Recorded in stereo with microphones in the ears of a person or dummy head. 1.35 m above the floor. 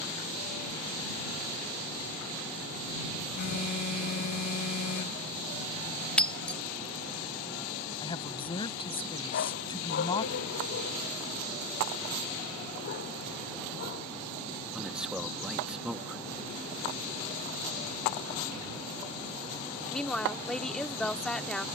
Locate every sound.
3.4 s a phone buzzing: 45° left (ahead or behind)
6.2 s breaking glass: centre (ahead or behind)
8.0 s a woman speaking: 25° left (ahead or behind)
9.3 s a dog barking: 55° left (ahead or behind)
14.7 s a man speaking: 5° right (ahead or behind)
19.9 s a woman speaking: centre (ahead or behind)